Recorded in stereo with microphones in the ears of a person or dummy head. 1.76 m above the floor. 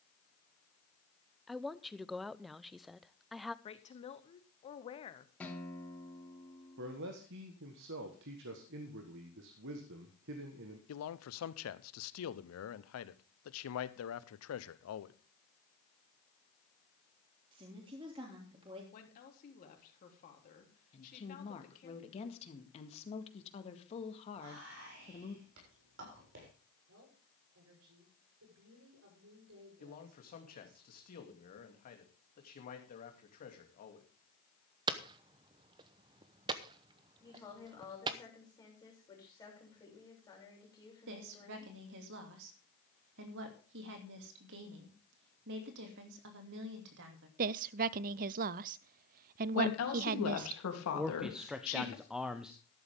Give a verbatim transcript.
I want you to go out now, she said. I have Straight to Milton, or where? For unless he himself teach us inwardly this wisdom hidden in him. He longed for some chance to steal the mirror and hide it, that she might thereafter treasure it always. As soon as he was gone, the boy... When Elsie left her father, and she King Mark rode against him, and smote each other full hard. For the moon... Oh, health, energy, the beauty of noonday... He longed for some chance to steal the mirror and hide it, that she might thereafter treasure it always. You told him all the circumstances which so completely exonerated you from this, reckoning his loss, and what he had missed gaining, made the difference of a million to Danglars. This, reckoning his loss, and what he had missed. Her father, Orpheus stretched out his arms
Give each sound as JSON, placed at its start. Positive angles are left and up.
{"t": 1.5, "sound": "a woman speaking", "side_deg": -5, "distance_m": 0.5}
{"t": 3.6, "sound": "a woman speaking", "side_deg": 30, "distance_m": 0.9}
{"t": 5.4, "sound": "a guitar", "side_deg": 5, "distance_m": 3.0}
{"t": 6.8, "sound": "a man speaking", "side_deg": -65, "distance_m": 1.5}
{"t": 10.9, "sound": "a man speaking", "side_deg": 80, "distance_m": 1.0}
{"t": 17.5, "sound": "a woman speaking", "side_deg": -30, "distance_m": 3.0}
{"t": 18.9, "sound": "a woman speaking", "side_deg": 45, "distance_m": 3.5}
{"t": 20.9, "sound": "a woman speaking", "side_deg": 30, "distance_m": 1.9}
{"t": 24.4, "sound": "whispering", "side_deg": -60, "distance_m": 7.0}
{"t": 26.9, "sound": "a woman speaking", "side_deg": -75, "distance_m": 9.0}
{"t": 29.8, "sound": "a man speaking", "side_deg": 45, "distance_m": 2.5}
{"t": 34.9, "sound": "hammering", "side_deg": -30, "distance_m": 0.9}
{"t": 37.2, "sound": "a woman speaking", "side_deg": 20, "distance_m": 6.5}
{"t": 41.1, "sound": "a woman speaking", "side_deg": -65, "distance_m": 2.5}
{"t": 47.4, "sound": "a woman speaking", "side_deg": -50, "distance_m": 0.5}
{"t": 49.5, "sound": "a woman speaking", "side_deg": 85, "distance_m": 3.0}
{"t": 50.9, "sound": "a man speaking", "side_deg": -5, "distance_m": 0.7}